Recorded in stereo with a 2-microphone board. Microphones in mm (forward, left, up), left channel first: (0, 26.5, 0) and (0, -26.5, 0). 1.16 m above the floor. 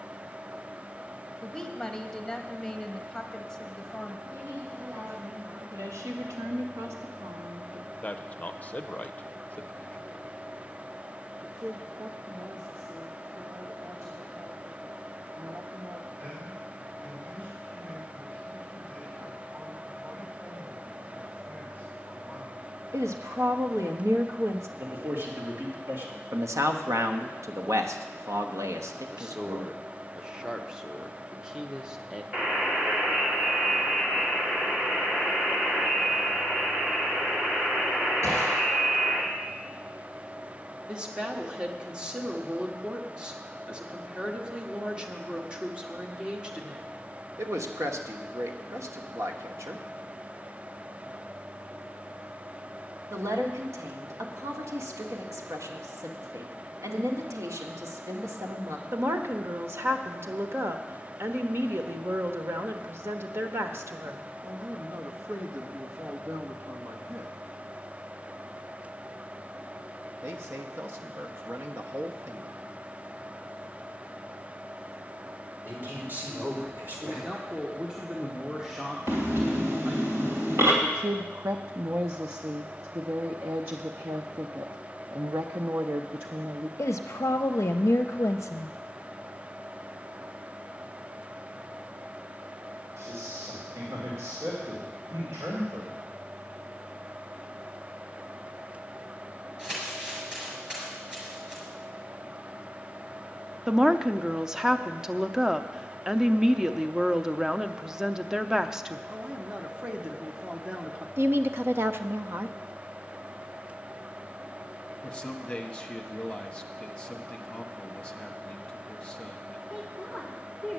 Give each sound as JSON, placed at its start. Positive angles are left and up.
{"t": 1.4, "sound": "a woman speaking", "side_deg": 10, "distance_m": 1.0}
{"t": 4.3, "sound": "a woman speaking", "side_deg": -65, "distance_m": 6.5}
{"t": 5.7, "sound": "a woman speaking", "side_deg": -75, "distance_m": 1.9}
{"t": 8.0, "sound": "a man speaking", "side_deg": 30, "distance_m": 0.6}
{"t": 11.4, "sound": "a woman speaking", "side_deg": -70, "distance_m": 1.3}
{"t": 16.1, "sound": "a man speaking", "side_deg": -30, "distance_m": 6.5}
{"t": 22.9, "sound": "a woman speaking", "side_deg": -80, "distance_m": 1.2}
{"t": 24.8, "sound": "a man speaking", "side_deg": -50, "distance_m": 2.5}
{"t": 26.3, "sound": "a man speaking", "side_deg": -70, "distance_m": 1.1}
{"t": 29.1, "sound": "a man speaking", "side_deg": -15, "distance_m": 1.0}
{"t": 32.3, "sound": "a buzzer", "side_deg": -25, "distance_m": 2.5}
{"t": 38.2, "sound": "a gunshot", "side_deg": -80, "distance_m": 4.0}
{"t": 40.9, "sound": "a woman speaking", "side_deg": -20, "distance_m": 1.6}
{"t": 47.4, "sound": "a man speaking", "side_deg": -80, "distance_m": 1.3}
{"t": 53.1, "sound": "a woman speaking", "side_deg": -80, "distance_m": 1.7}
{"t": 58.9, "sound": "a woman speaking", "side_deg": -60, "distance_m": 1.1}
{"t": 64.4, "sound": "a man speaking", "side_deg": -80, "distance_m": 1.4}
{"t": 70.2, "sound": "a man speaking", "side_deg": -55, "distance_m": 0.6}
{"t": 75.7, "sound": "a man speaking", "side_deg": -40, "distance_m": 4.0}
{"t": 77.0, "sound": "a man speaking", "side_deg": -15, "distance_m": 1.4}
{"t": 79.1, "sound": "breathing", "side_deg": -60, "distance_m": 2.5}
{"t": 80.8, "sound": "a woman speaking", "side_deg": -60, "distance_m": 0.7}
{"t": 86.8, "sound": "a woman speaking", "side_deg": 65, "distance_m": 0.5}
{"t": 93.0, "sound": "a man speaking", "side_deg": -75, "distance_m": 2.5}
{"t": 99.6, "sound": "crumpling", "side_deg": -10, "distance_m": 4.5}
{"t": 103.7, "sound": "a woman speaking", "side_deg": -15, "distance_m": 0.6}
{"t": 109.1, "sound": "a man speaking", "side_deg": -25, "distance_m": 1.2}
{"t": 111.2, "sound": "a woman speaking", "side_deg": -50, "distance_m": 0.6}
{"t": 115.0, "sound": "a man speaking", "side_deg": 20, "distance_m": 1.2}
{"t": 119.7, "sound": "a woman speaking", "side_deg": -35, "distance_m": 3.0}